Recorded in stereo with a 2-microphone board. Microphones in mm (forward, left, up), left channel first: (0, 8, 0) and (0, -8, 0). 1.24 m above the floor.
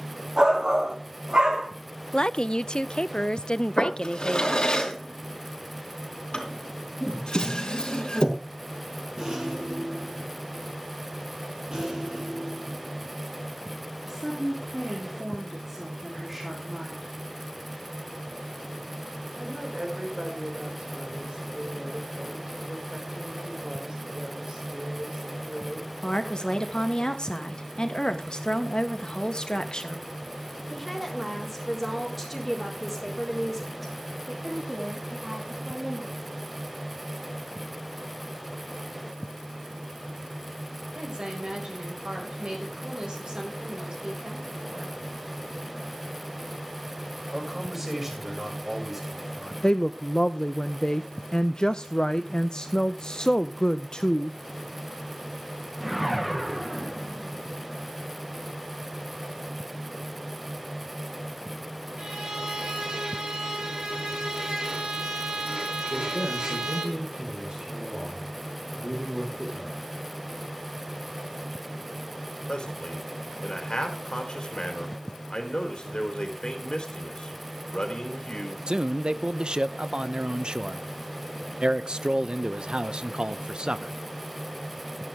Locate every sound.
0.4 s a shout: 60° right (ahead or behind), 3.5 m; by 1.7 s 85° right, 3.5 m
2.1 s a woman speaking: 70° left (ahead or behind), 0.5 m
3.8 s a drawer: 60° left (ahead or behind), 4 m
9.2 s a rattle: 50° right (ahead or behind), 6.5 m
14.1 s a woman speaking: 10° right (ahead or behind), 3 m
19.4 s a woman speaking: 70° right (ahead or behind), 5.5 m
26.0 s a woman speaking: 70° left (ahead or behind), 1.9 m
30.7 s a woman speaking: 10° left (ahead or behind), 4 m
34.3 s a woman speaking: 75° right (ahead or behind), 3 m
40.9 s a woman speaking: 80° right, 5 m
47.3 s a man speaking: 25° right (ahead or behind), 5.5 m
49.6 s a woman speaking: 55° left (ahead or behind), 0.5 m
55.8 s a whoosh: 10° right (ahead or behind), 1.4 m
62.0 s a violin: 80° right, 3 m
65.9 s a man speaking: 70° right (ahead or behind), 3.5 m
72.5 s a man speaking: 85° left, 3.5 m
78.7 s a man speaking: 85° right, 0.7 m